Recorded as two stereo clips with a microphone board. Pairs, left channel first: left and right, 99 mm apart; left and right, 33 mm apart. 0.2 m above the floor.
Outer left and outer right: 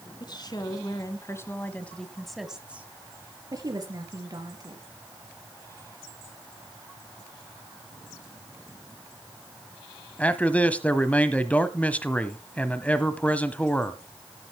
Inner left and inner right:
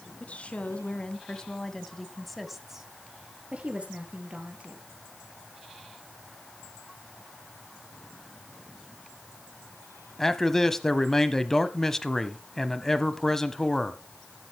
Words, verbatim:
which showed wherein personal identity consists. But he was nothing daunted. After this, there remained a dark mystery and an ever-present horror.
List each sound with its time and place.
0.2 s a woman speaking: 45° left (ahead or behind), 2.5 m; by 2.9 s 15° right (ahead or behind), 1.6 m
3.5 s a woman speaking: 40° right (ahead or behind), 4 m
10.2 s a man speaking: 15° left (ahead or behind), 1.1 m